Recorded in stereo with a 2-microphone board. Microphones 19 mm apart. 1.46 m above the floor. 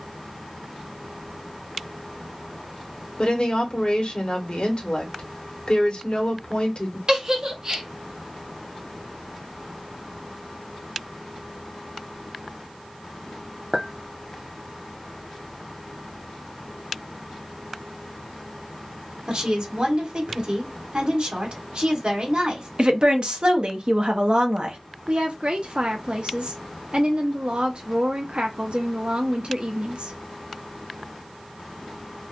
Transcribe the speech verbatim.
But in the operation of the intellect, there is no appointed... But she is wonderfully pretty, and in short, she is very nice. If it burns slowly, you will have a long life. We have great fireplaces, and in them the logs roar and crackle during the long winter evenings.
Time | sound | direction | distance
3.2 | a woman speaking | 75° left (ahead or behind) | 1.2 m
7.1 | a giggle | 40° right (ahead or behind) | 0.8 m
13.7 | a clink | 35° right (ahead or behind) | 0.7 m
19.3 | a woman speaking | 80° right | 1.3 m
22.8 | a woman speaking | 70° right (ahead or behind) | 0.7 m
25.1 | a woman speaking | 70° right (ahead or behind) | 0.6 m